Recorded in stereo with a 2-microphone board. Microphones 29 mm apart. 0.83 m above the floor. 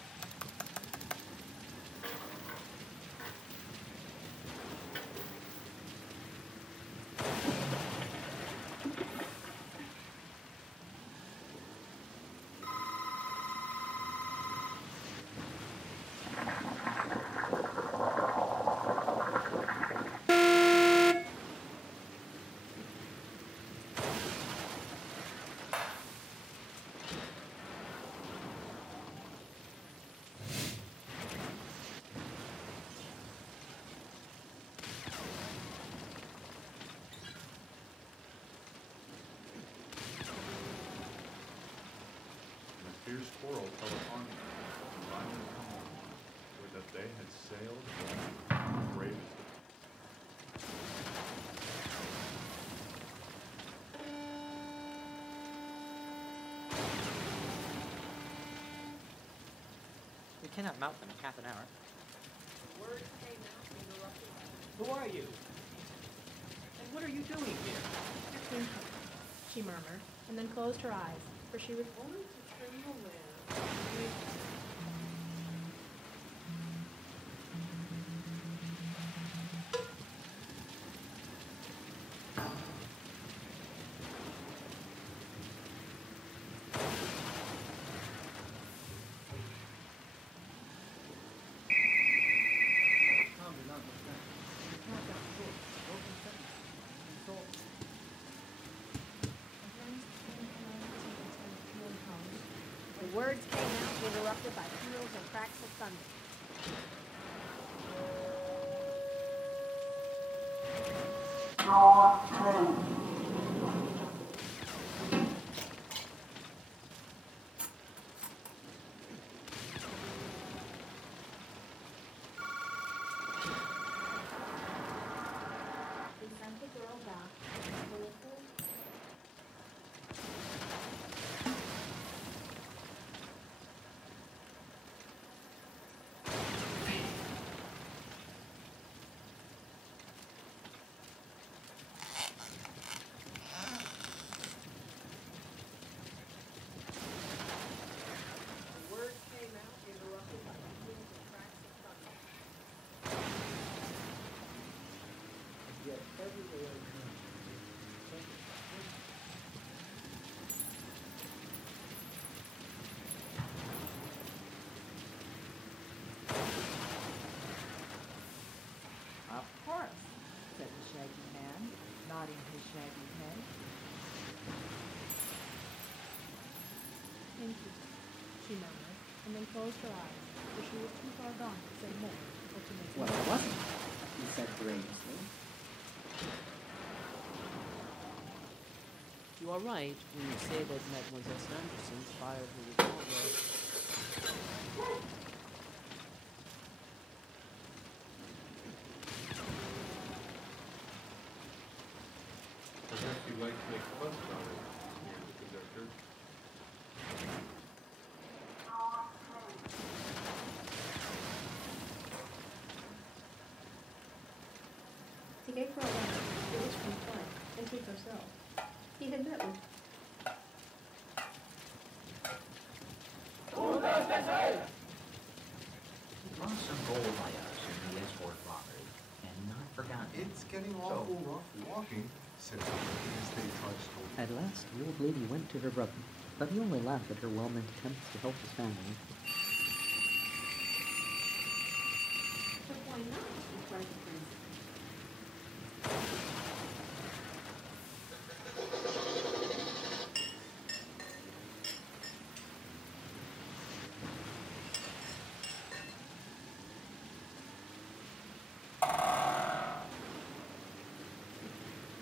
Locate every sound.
0.2 s typing on a keyboard: 40° left (ahead or behind), 0.5 m
1.9 s a rattle: 40° left (ahead or behind), 3.5 m
7.3 s a splash: 40° left (ahead or behind), 1.7 m
12.6 s a phone ringing: 70° left (ahead or behind), 1.9 m
16.3 s boiling: 35° left (ahead or behind), 1.5 m
20.3 s an alarm: 15° left (ahead or behind), 0.6 m
25.7 s a clap: 25° right (ahead or behind), 2.5 m
30.3 s a whoosh: 5° left (ahead or behind), 3.5 m
37.1 s a guitar: 20° left (ahead or behind), 1.9 m
42.8 s a man speaking: 30° right (ahead or behind), 2.5 m
48.5 s an explosion: 70° right (ahead or behind), 0.8 m
53.9 s a violin: 15° left (ahead or behind), 1.2 m
60.4 s a man speaking: 15° right (ahead or behind), 0.7 m
62.6 s a woman speaking: 30° left (ahead or behind), 3 m
64.8 s a man speaking: 20° left (ahead or behind), 1.9 m
68.5 s a woman speaking: 50° right (ahead or behind), 1.5 m
71.9 s a woman speaking: 10° left (ahead or behind), 3.5 m
74.6 s a phone buzzing: 20° left (ahead or behind), 4 m
79.7 s a cowbell: 5° right (ahead or behind), 1.5 m
82.4 s a thud: 55° left (ahead or behind), 3.5 m
85.1 s tapping: 55° left (ahead or behind), 6.5 m
91.7 s an alarm: 30° left (ahead or behind), 1.3 m
93.3 s a man speaking: 55° right (ahead or behind), 1.8 m
97.5 s tape being pulled: 20° left (ahead or behind), 1.5 m
99.6 s a woman speaking: 20° left (ahead or behind), 4 m
103.0 s a woman speaking: 30° left (ahead or behind), 0.7 m
107.9 s a flute: 45° left (ahead or behind), 6.5 m
111.6 s a sliding door: 55° right (ahead or behind), 0.9 m
115.5 s a camera shutter: 45° left (ahead or behind), 5 m
117.6 s cutlery clinking: 35° right (ahead or behind), 0.7 m
122.4 s a phone ringing: 30° right (ahead or behind), 0.9 m
124.3 s a doorbell: 40° right (ahead or behind), 1.8 m
126.2 s a woman speaking: 40° left (ahead or behind), 3 m
128.6 s a dropped coin: centre (ahead or behind), 1.8 m
131.5 s a snare drum: 20° right (ahead or behind), 1.2 m
136.8 s whispering: 60° left (ahead or behind), 6.5 m
141.9 s a squeak: 25° right (ahead or behind), 0.7 m
148.7 s a woman speaking: 80° left, 3.5 m
155.7 s a man speaking: 60° left (ahead or behind), 3 m
160.5 s keys jangling: 80° left, 1.3 m
163.4 s an explosion: 45° left (ahead or behind), 3 m
169.3 s a woman speaking: 50° left (ahead or behind), 0.7 m
175.1 s keys jangling: 60° left (ahead or behind), 7 m
177.4 s a woman speaking: 10° left (ahead or behind), 0.8 m
182.9 s a man speaking: 65° right (ahead or behind), 1.9 m
189.4 s a woman speaking: centre (ahead or behind), 0.5 m
192.8 s breaking glass: 45° right (ahead or behind), 1.6 m
197.5 s writing: 5° left (ahead or behind), 3.5 m
202.9 s a man speaking: 70° left (ahead or behind), 3 m
208.6 s a sliding door: 45° right (ahead or behind), 1.0 m
215.5 s a woman speaking: 10° right (ahead or behind), 2 m
218.6 s tapping: 75° left (ahead or behind), 1.4 m
223.5 s a shout: 55° right (ahead or behind), 1.1 m
226.2 s a man speaking: 55° left (ahead or behind), 3.5 m
230.1 s a man speaking: 20° left (ahead or behind), 2.5 m
234.2 s a man speaking: 35° left (ahead or behind), 0.8 m
239.2 s a phone ringing: 20° left (ahead or behind), 2 m
242.7 s a woman speaking: 10° left (ahead or behind), 2.5 m
248.1 s a drill: 30° left (ahead or behind), 5 m
250.2 s a clink: 30° left (ahead or behind), 2 m
256.6 s a squeak: 70° left (ahead or behind), 2 m